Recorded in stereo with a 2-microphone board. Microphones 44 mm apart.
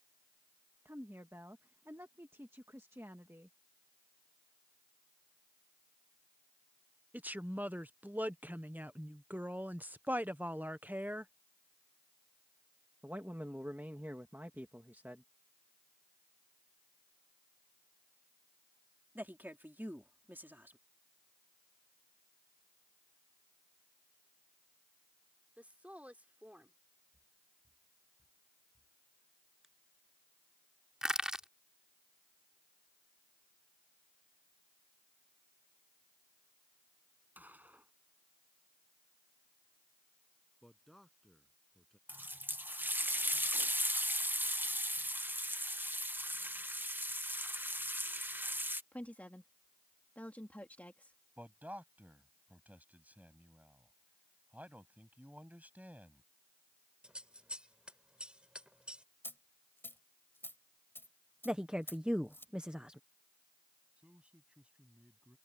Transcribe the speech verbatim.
Come here, Belle, and let me teach you Christianity. It's your mother's blood coming out in you, girl, in spite of all our care. The white woman will remain here with my people, he said. That he cared for you, Missus Osmond. The soul is form. But doctor, Twenty-seven. Belgian poached eggs. But doctor, protested Samuel, I don't think you understand. That he cared for you, Missus Osmond. So Sir Tristram made great...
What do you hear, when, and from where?
0.8 s a woman speaking: 80° right
7.1 s a woman speaking: 45° right (ahead or behind)
13.0 s a man speaking: 50° right (ahead or behind)
19.1 s a woman speaking: 50° right (ahead or behind)
25.6 s a woman speaking: 35° right (ahead or behind)
27.1 s footsteps: 55° right (ahead or behind)
29.6 s a finger snap: 10° right (ahead or behind)
31.0 s crushing: 15° right (ahead or behind)
37.4 s a gunshot: 40° right (ahead or behind)
40.6 s a man speaking: 5° left (ahead or behind)
42.1 s a running tap: 50° right (ahead or behind)
48.9 s a woman speaking: 40° left (ahead or behind)
51.4 s a man speaking: 35° right (ahead or behind)
57.0 s scissors: 25° right (ahead or behind)
59.2 s a dropped coin: 60° left (ahead or behind)
61.5 s a woman speaking: 25° right (ahead or behind)
64.0 s a man speaking: 30° right (ahead or behind)